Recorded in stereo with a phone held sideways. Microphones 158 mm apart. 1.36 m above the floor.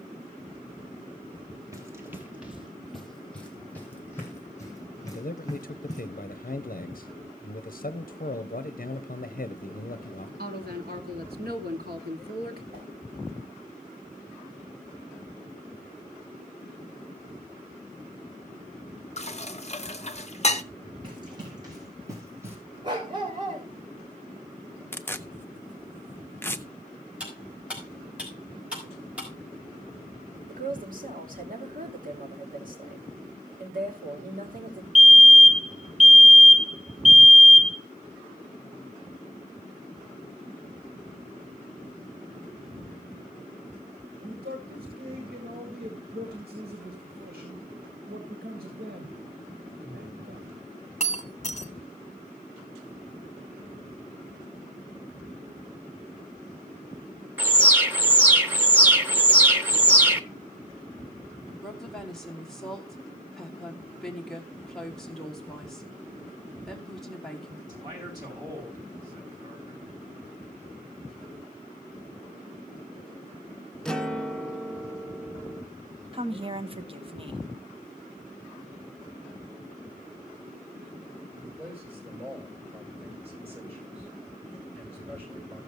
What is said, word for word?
He deliberately took the pig by the hind legs, and with a sudden twirl brought it down upon the head of the unlucky Otto. Otto van Arkel lets no one call him Volk. The girls themselves had never heard that their mother had been a slave, and therefore knew nothing of the... Importances of this profession, what becomes of them? Rub the venison with salt, pepper, vinegar, cloves and allspice. Then put in a baking tin. Lighter to hold. Come here and forgive me. Replaces them all by the sensations, and especially by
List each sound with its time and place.
1.7 s running footsteps: 20° right (ahead or behind), 1.5 m; by 6.0 s 25° left (ahead or behind), 3.5 m
5.0 s a man speaking: 65° left (ahead or behind), 0.6 m
10.4 s a woman speaking: 85° right, 2.5 m
12.7 s a whoosh: 55° right (ahead or behind), 6.5 m
19.2 s dishes clattering: 45° left (ahead or behind), 0.6 m
21.0 s running footsteps: 30° right (ahead or behind), 4.5 m; by 22.6 s 15° right (ahead or behind), 3.5 m
22.8 s a dog barking: 30° right (ahead or behind), 3 m
24.9 s tearing paper: 15° left (ahead or behind), 0.5 m
27.2 s cutlery clinking: 10° right (ahead or behind), 4.5 m
30.5 s a woman speaking: 60° right (ahead or behind), 3 m
35.0 s a fire alarm: centre (ahead or behind), 1.1 m
44.2 s a man speaking: 85° right, 2 m
51.0 s breaking glass: 45° left (ahead or behind), 0.8 m
57.4 s an alarm: 10° right (ahead or behind), 1.0 m
61.6 s a woman speaking: 5° left (ahead or behind), 1.3 m
67.7 s a man speaking: 25° right (ahead or behind), 7 m
73.8 s a guitar: 5° left (ahead or behind), 0.7 m
76.1 s a woman speaking: 35° right (ahead or behind), 1.1 m
81.3 s a man speaking: 40° right (ahead or behind), 7.5 m